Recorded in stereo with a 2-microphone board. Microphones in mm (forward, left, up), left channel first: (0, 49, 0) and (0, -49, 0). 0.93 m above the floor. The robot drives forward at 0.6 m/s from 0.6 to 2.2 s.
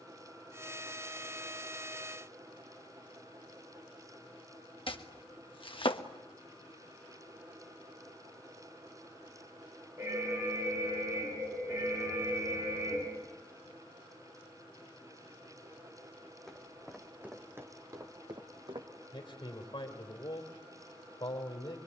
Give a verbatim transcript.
Next team will fight for the wolf. Following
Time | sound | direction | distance
4.9 | chopping | 55° left (ahead or behind) | 1.3 m
10.0 | an alarm | 30° right (ahead or behind) | 8.5 m
16.5 | footsteps | centre (ahead or behind) | 2.5 m
19.1 | a man speaking | 45° left (ahead or behind) | 4 m